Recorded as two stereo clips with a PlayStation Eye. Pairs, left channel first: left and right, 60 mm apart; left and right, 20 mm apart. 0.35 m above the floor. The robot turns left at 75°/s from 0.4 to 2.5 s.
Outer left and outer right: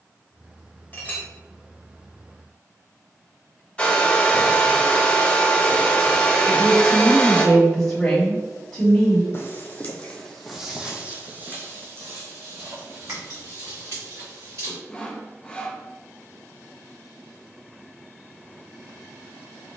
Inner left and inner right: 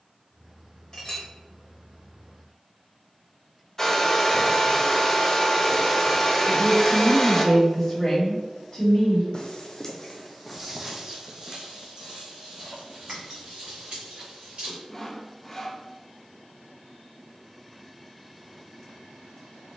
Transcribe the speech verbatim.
You communicate this ring to me.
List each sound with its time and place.
0.9 s a clink: 30° left (ahead or behind), 0.9 m; by 1.3 s 15° left (ahead or behind), 0.9 m
3.8 s a hair dryer: 20° left (ahead or behind), 0.6 m
6.5 s a woman speaking: 15° left (ahead or behind), 1.5 m
9.3 s footsteps: 45° left (ahead or behind), 0.9 m; by 14.8 s 65° right (ahead or behind), 2.5 m
14.9 s sawing: 20° left (ahead or behind), 0.6 m